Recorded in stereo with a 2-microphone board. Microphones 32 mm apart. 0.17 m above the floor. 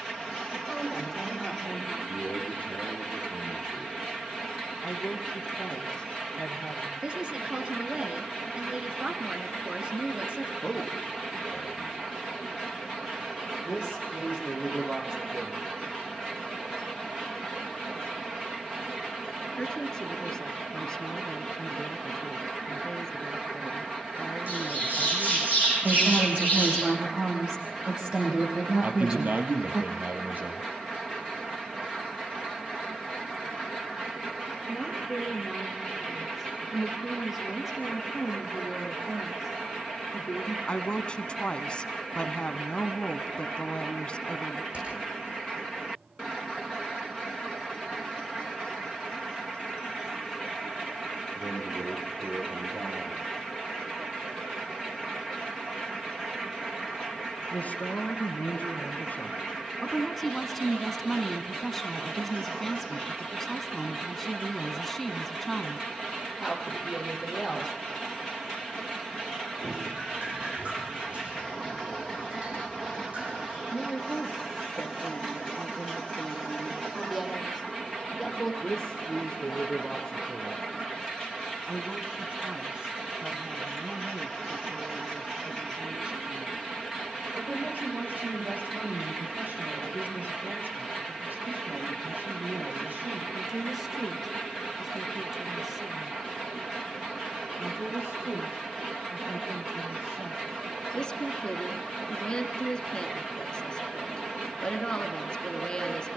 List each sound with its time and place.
0.5 s a woman speaking: centre (ahead or behind), 6 m; by 2.0 s 15° right (ahead or behind), 8 m
2.1 s a man speaking: 60° right (ahead or behind), 4.5 m
4.8 s a woman speaking: 15° left (ahead or behind), 3.5 m
7.0 s a woman speaking: 35° right (ahead or behind), 2 m
10.6 s a man speaking: 10° left (ahead or behind), 4 m
13.7 s a man speaking: 35° right (ahead or behind), 6 m
19.6 s a woman speaking: 25° left (ahead or behind), 2.5 m
24.5 s a bird: 70° right (ahead or behind), 5.5 m
25.8 s a woman speaking: 35° right (ahead or behind), 7 m
28.8 s a man speaking: 70° right (ahead or behind), 3.5 m
34.7 s a woman speaking: 10° right (ahead or behind), 4 m
40.7 s a woman speaking: 35° left (ahead or behind), 1.3 m
44.7 s hammering: 50° right (ahead or behind), 8.5 m
51.4 s a man speaking: 75° right (ahead or behind), 6.5 m
57.5 s a man speaking: 55° left (ahead or behind), 3 m
59.8 s a woman speaking: 10° left (ahead or behind), 1.3 m
66.4 s a woman speaking: 25° right (ahead or behind), 5.5 m
69.6 s dripping: 50° right (ahead or behind), 9 m
73.7 s a woman speaking: 45° left (ahead or behind), 3 m
76.9 s a woman speaking: 5° right (ahead or behind), 7 m
78.6 s a man speaking: 10° right (ahead or behind), 3 m
81.7 s a woman speaking: 35° right (ahead or behind), 1.7 m
87.3 s a woman speaking: 75° right (ahead or behind), 8 m
93.3 s a woman speaking: 10° right (ahead or behind), 1.8 m
97.6 s a woman speaking: 70° right (ahead or behind), 5 m
100.9 s a woman speaking: 30° left (ahead or behind), 2.5 m